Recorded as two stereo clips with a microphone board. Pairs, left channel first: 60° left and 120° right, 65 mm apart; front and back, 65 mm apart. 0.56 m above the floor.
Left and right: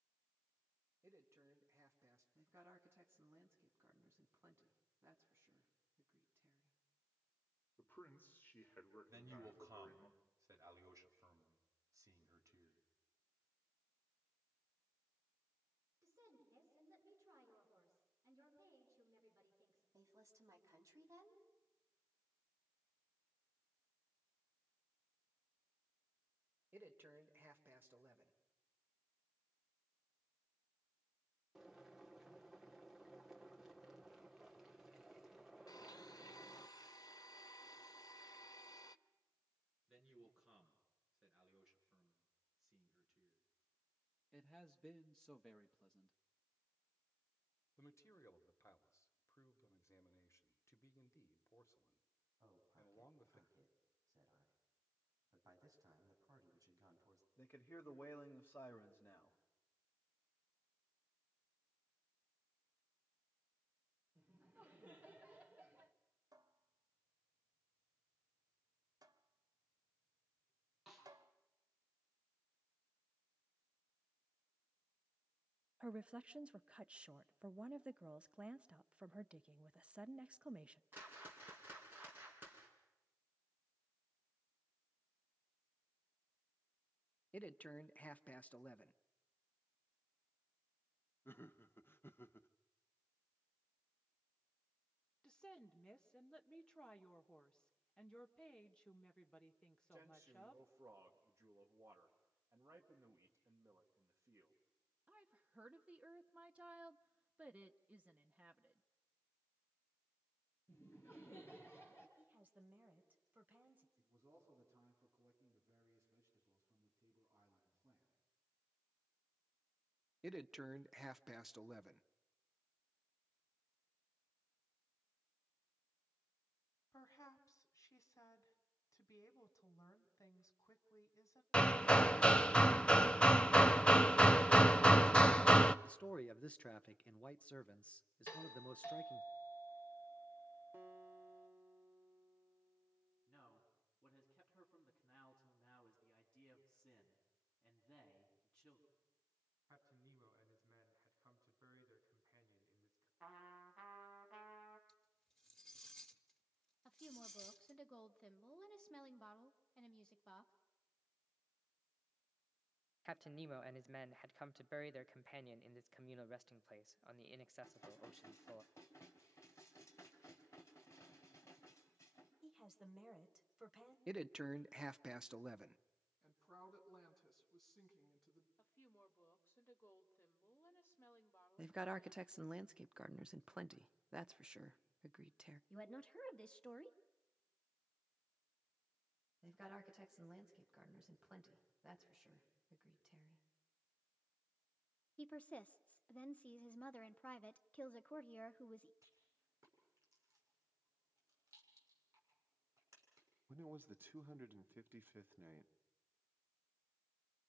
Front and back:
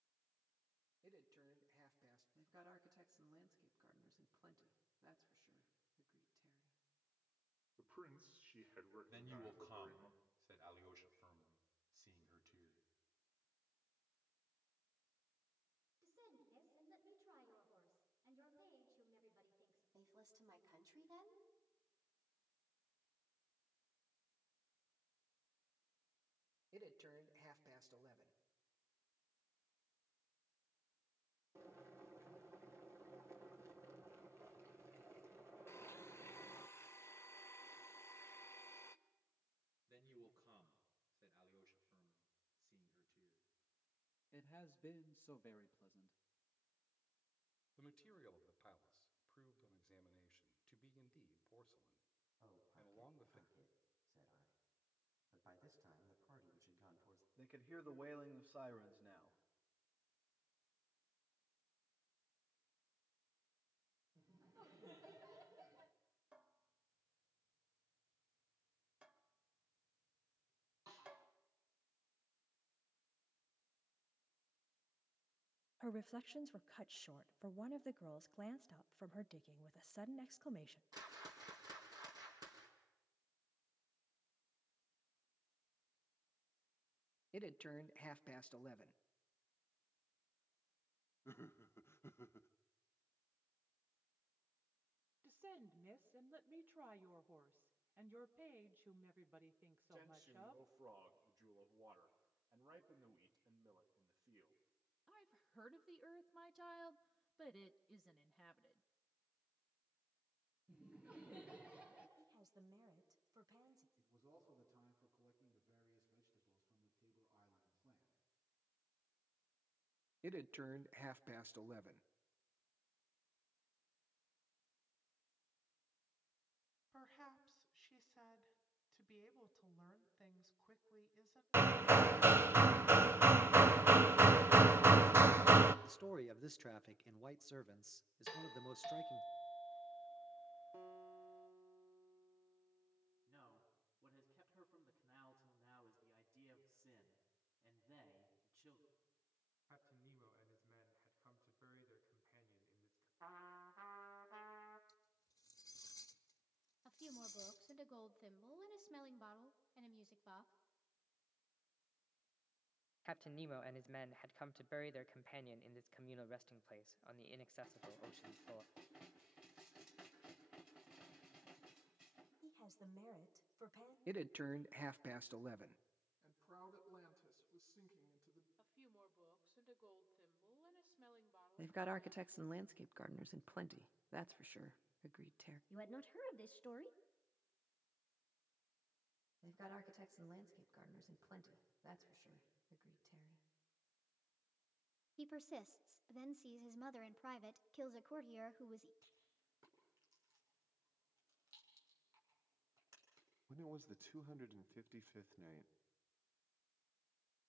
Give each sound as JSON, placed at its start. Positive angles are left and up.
{"t": 1.0, "sound": "a man speaking", "azimuth_deg": -165, "distance_m": 2.0}
{"t": 2.4, "sound": "a woman speaking", "azimuth_deg": -175, "distance_m": 4.5}
{"t": 7.8, "sound": "a man speaking", "azimuth_deg": 115, "distance_m": 2.0}
{"t": 9.1, "sound": "a man speaking", "azimuth_deg": -160, "distance_m": 3.0}
{"t": 16.0, "sound": "a woman speaking", "azimuth_deg": -165, "distance_m": 9.5}
{"t": 19.9, "sound": "a woman speaking", "azimuth_deg": -160, "distance_m": 3.5}
{"t": 26.7, "sound": "a man speaking", "azimuth_deg": -175, "distance_m": 2.5}
{"t": 31.6, "sound": "boiling", "azimuth_deg": 155, "distance_m": 1.7}
{"t": 35.7, "sound": "a blender", "azimuth_deg": 50, "distance_m": 0.6}
{"t": 39.9, "sound": "a man speaking", "azimuth_deg": 155, "distance_m": 6.0}
{"t": 44.3, "sound": "a man speaking", "azimuth_deg": -15, "distance_m": 0.8}
{"t": 47.8, "sound": "a man speaking", "azimuth_deg": 75, "distance_m": 1.6}
{"t": 52.4, "sound": "a man speaking", "azimuth_deg": -150, "distance_m": 5.5}
{"t": 57.4, "sound": "a man speaking", "azimuth_deg": 115, "distance_m": 2.0}
{"t": 64.2, "sound": "laughter", "azimuth_deg": 175, "distance_m": 2.5}
{"t": 66.3, "sound": "a cupboard door", "azimuth_deg": -110, "distance_m": 1.2}
{"t": 70.9, "sound": "a snare drum", "azimuth_deg": 150, "distance_m": 6.5}
{"t": 75.8, "sound": "a woman speaking", "azimuth_deg": -80, "distance_m": 0.6}
{"t": 80.9, "sound": "a whoosh", "azimuth_deg": 180, "distance_m": 4.5}
{"t": 87.3, "sound": "a man speaking", "azimuth_deg": 40, "distance_m": 0.6}
{"t": 91.2, "sound": "laughter", "azimuth_deg": 25, "distance_m": 0.8}
{"t": 95.2, "sound": "a woman speaking", "azimuth_deg": 130, "distance_m": 1.6}
{"t": 99.9, "sound": "a man speaking", "azimuth_deg": -170, "distance_m": 2.5}
{"t": 105.1, "sound": "a woman speaking", "azimuth_deg": -100, "distance_m": 0.9}
{"t": 110.7, "sound": "laughter", "azimuth_deg": 110, "distance_m": 6.0}
{"t": 112.2, "sound": "a woman speaking", "azimuth_deg": 175, "distance_m": 2.5}
{"t": 114.0, "sound": "a man speaking", "azimuth_deg": -165, "distance_m": 6.0}
{"t": 120.2, "sound": "a man speaking", "azimuth_deg": 155, "distance_m": 0.7}
{"t": 126.9, "sound": "a woman speaking", "azimuth_deg": 90, "distance_m": 2.0}
{"t": 131.5, "sound": "hammering", "azimuth_deg": 130, "distance_m": 0.5}
{"t": 135.8, "sound": "a man speaking", "azimuth_deg": 75, "distance_m": 0.7}
{"t": 138.3, "sound": "a doorbell", "azimuth_deg": 100, "distance_m": 2.5}
{"t": 140.7, "sound": "a guitar", "azimuth_deg": -160, "distance_m": 1.1}
{"t": 143.3, "sound": "a man speaking", "azimuth_deg": 135, "distance_m": 6.0}
{"t": 149.7, "sound": "a man speaking", "azimuth_deg": -145, "distance_m": 5.5}
{"t": 153.2, "sound": "a trumpet", "azimuth_deg": 160, "distance_m": 4.0}
{"t": 154.9, "sound": "cutlery clinking", "azimuth_deg": -20, "distance_m": 1.0}
{"t": 156.8, "sound": "a woman speaking", "azimuth_deg": 115, "distance_m": 1.3}
{"t": 163.1, "sound": "a man speaking", "azimuth_deg": -35, "distance_m": 0.6}
{"t": 167.6, "sound": "dishes clattering", "azimuth_deg": 105, "distance_m": 3.0}
{"t": 172.4, "sound": "a woman speaking", "azimuth_deg": 160, "distance_m": 2.0}
{"t": 174.1, "sound": "a man speaking", "azimuth_deg": 170, "distance_m": 0.6}
{"t": 176.2, "sound": "a woman speaking", "azimuth_deg": 145, "distance_m": 6.0}
{"t": 178.6, "sound": "a woman speaking", "azimuth_deg": 110, "distance_m": 2.0}
{"t": 181.6, "sound": "a woman speaking", "azimuth_deg": 180, "distance_m": 0.6}
{"t": 185.7, "sound": "a woman speaking", "azimuth_deg": 10, "distance_m": 1.1}
{"t": 189.4, "sound": "a woman speaking", "azimuth_deg": 160, "distance_m": 4.0}
{"t": 195.2, "sound": "a woman speaking", "azimuth_deg": 100, "distance_m": 0.7}
{"t": 199.0, "sound": "a rattle", "azimuth_deg": -160, "distance_m": 6.5}
{"t": 203.5, "sound": "a man speaking", "azimuth_deg": -155, "distance_m": 0.8}